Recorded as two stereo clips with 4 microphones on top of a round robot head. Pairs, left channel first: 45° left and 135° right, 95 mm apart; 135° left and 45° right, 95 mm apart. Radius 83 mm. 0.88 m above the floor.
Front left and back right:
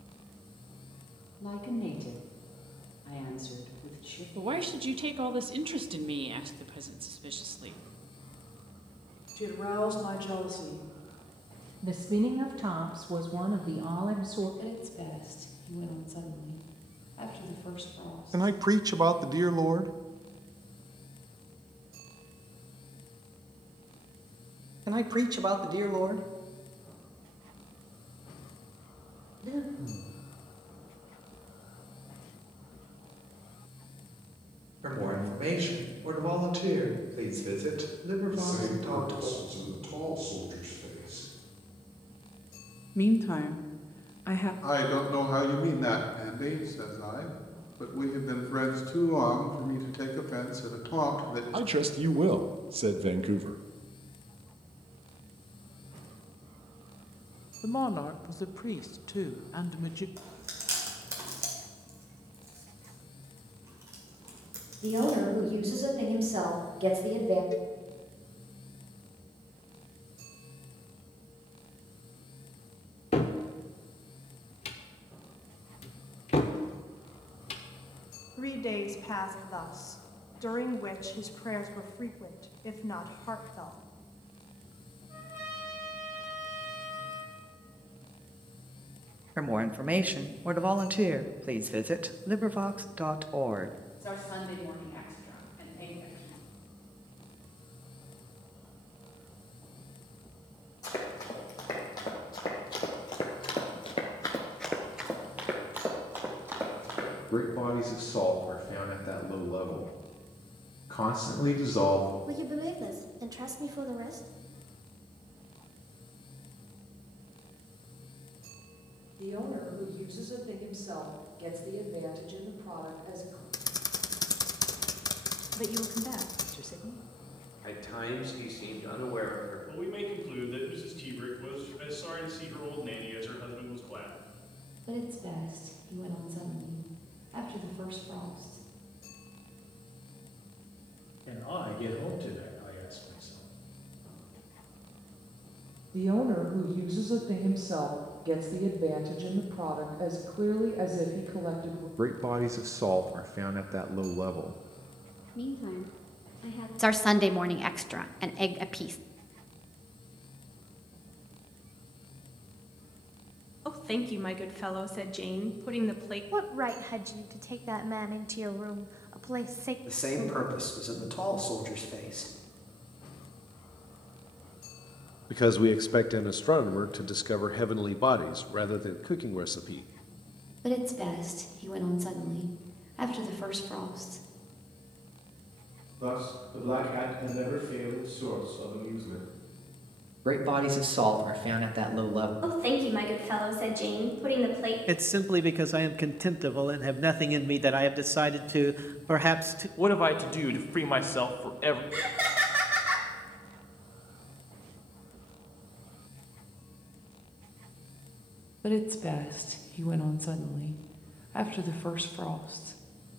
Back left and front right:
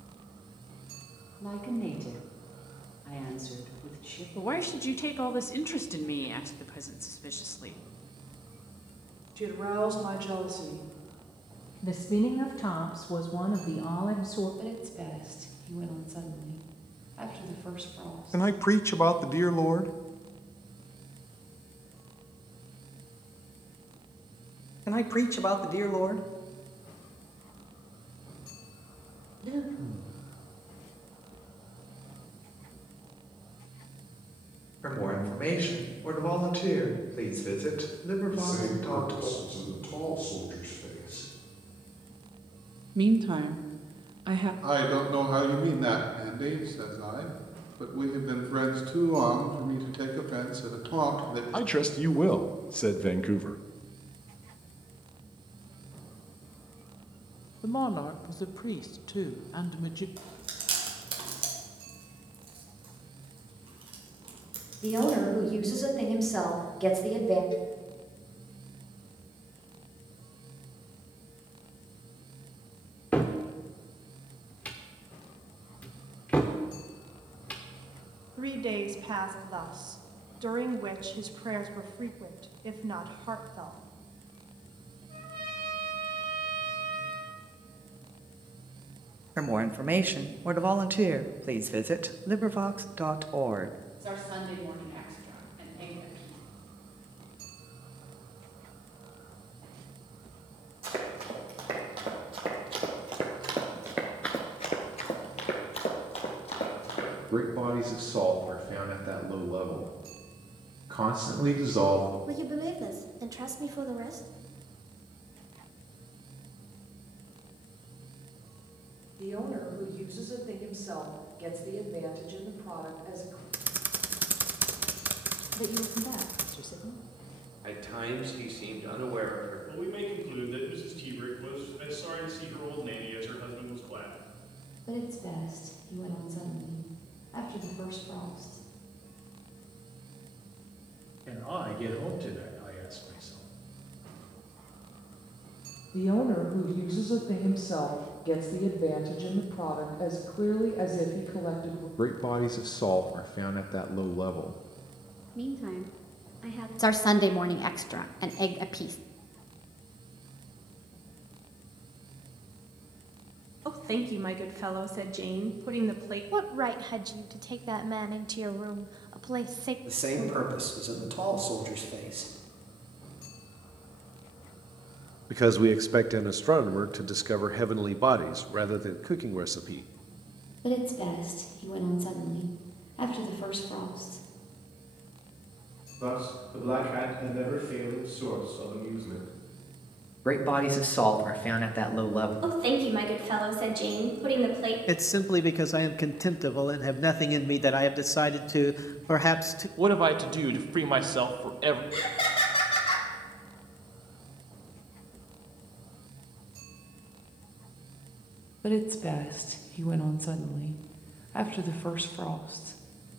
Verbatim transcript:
Like a native, I answered with cheerful. But why should you take all this interest in me? Asked the peasant suspiciously. It aroused my jealousy. The spinning of tops was one of the all-absorbent. At its best, he went on suddenly, after the first frost. Can I preach about the dear Lord? Can I preach about the dear Lord? For more information or to volunteer, please visit LibriVox dot org. In the tall soldier's face. Meantime, I have... I don't know how you mean that, Andy, says I, but we have been friends too long for me to take offense at a taunt that... I trust you will, said Vancouver. The monarch was a priest, too, and a magician. The owner who uses a thing himself gets the advantage. Three days passed thus, during which his prayers were frequent, if not heartfelt. For more information or to volunteer, please visit LibriVox dot org. It's our Sunday morning extra, an egg extra. Great bodies of salt are found at that low level, constantly dissolved. Will you believe this and trust me for the rest? The owner who uses a thing himself gets the advantage in the product as a... But you will come back, Mister Sigmund. At times, he seemed unaware of her. Well, we may conclude that Missus Tebrick was as sorry to see her old nanny as her husband was glad. But it's best, he went on suddenly, after the first frost. Can I get home tonight, I asked myself. The owner who uses a thing himself gets the advantage in the product as clearly as if he collected... Great bodies of salt are found at that low level. Meantime, I have... It's our Sunday morning extra, an egg apiece. Oh, thank you, my good fellow, said Jane, putting the plate... What right had you to take that man into your room, a place sacred? The same purpose was in the tall soldier's face. Because we expect an astronomer to discover heavenly bodies rather than a cooking recipe. But it's best, he went on suddenly, after the first frost. Thus, the Black Hat had never failed its source of amusement. Great bodies of salt are found at that low level. Oh, thank you, my good fellow, said Jane, putting the plate... It's simply because I am contemptible and have nothing in me that I have decided to, perhaps to... What have I to do to free myself forever? But it's best, he went on suddenly, after the first frost.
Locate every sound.
1.4 s a woman speaking: 60° left, 1.4 m
4.3 s a woman speaking: 160° right, 0.8 m
9.4 s a woman speaking: straight ahead, 2.5 m
11.8 s a woman speaking: 175° right, 0.8 m
14.6 s a woman speaking: 35° left, 2.5 m
18.3 s a man speaking: 170° right, 0.7 m
24.9 s a man speaking: 170° right, 1.2 m
29.4 s breathing: 80° right, 1.3 m
34.8 s a woman speaking: 150° right, 3 m
38.3 s a man speaking: 155° right, 3.5 m
43.0 s a woman speaking: 20° right, 0.9 m
44.6 s a man speaking: 10° right, 1.9 m
51.5 s a man speaking: 145° right, 0.7 m
57.6 s a woman speaking: 95° left, 0.6 m
60.2 s chewing: 75° right, 2.0 m
64.8 s a woman speaking: 135° right, 2.5 m
67.5 s a cowbell: 95° left, 1.1 m
73.1 s a cupboard door: 60° left, 0.7 m
78.4 s a woman speaking: 10° right, 1.1 m
85.1 s a trumpet: 75° right, 5.5 m
89.4 s a woman speaking: 85° right, 0.8 m
94.0 s a woman speaking: 20° right, 4.5 m
100.8 s running footsteps: 10° right, 4 m; by 107.1 s 155° left, 3 m
107.3 s a man speaking: 5° right, 1.3 m
112.3 s a woman speaking: 90° right, 1.6 m
119.2 s a woman speaking: 110° right, 3.5 m
123.5 s typing on a keyboard: 20° left, 0.7 m
125.5 s a woman speaking: 120° left, 1.3 m
127.6 s a man speaking: 10° right, 2.5 m
129.7 s a man speaking: 45° right, 5.5 m
134.9 s a woman speaking: 170° right, 2.5 m
141.3 s a man speaking: 40° left, 1.7 m
145.9 s a woman speaking: straight behind, 1.1 m
152.0 s a man speaking: 170° left, 0.6 m
155.3 s a woman speaking: 40° left, 1.2 m
156.8 s a woman speaking: 125° left, 0.7 m
163.7 s a woman speaking: 45° right, 0.9 m
166.3 s a woman speaking: 80° right, 0.6 m
169.9 s a man speaking: 35° right, 2 m
175.3 s a man speaking: 5° left, 0.5 m
180.6 s a woman speaking: 135° left, 1.9 m
186.0 s a man speaking: 115° right, 5 m
190.2 s a man speaking: 150° right, 1.4 m
192.4 s a woman speaking: 75° right, 3 m
194.9 s a man speaking: 170° left, 0.5 m
199.8 s a man speaking: 20° right, 0.9 m
201.9 s laughter: 155° left, 3 m
208.6 s a woman speaking: 90° left, 1.0 m